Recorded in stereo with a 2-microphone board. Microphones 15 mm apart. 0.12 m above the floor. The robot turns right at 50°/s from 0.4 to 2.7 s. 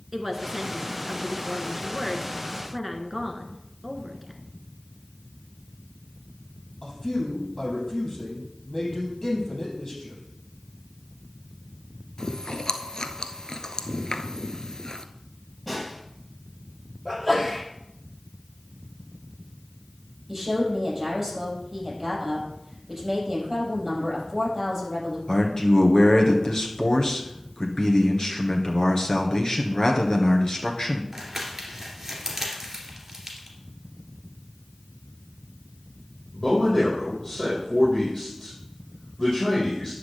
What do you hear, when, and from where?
0.1 s a woman speaking: 25° right (ahead or behind), 1.2 m; by 4.4 s 5° left (ahead or behind), 1.2 m
6.8 s a man speaking: 25° left (ahead or behind), 3.5 m
12.2 s chewing: 50° left (ahead or behind), 0.7 m
15.7 s a snare drum: 5° left (ahead or behind), 1.7 m
17.1 s a sneeze: 5° right (ahead or behind), 3.5 m
20.3 s a woman speaking: 15° right (ahead or behind), 4 m
25.3 s a man speaking: 40° left (ahead or behind), 1.5 m
31.1 s crumpling: 20° right (ahead or behind), 2.5 m
36.3 s a man speaking: 15° left (ahead or behind), 4.5 m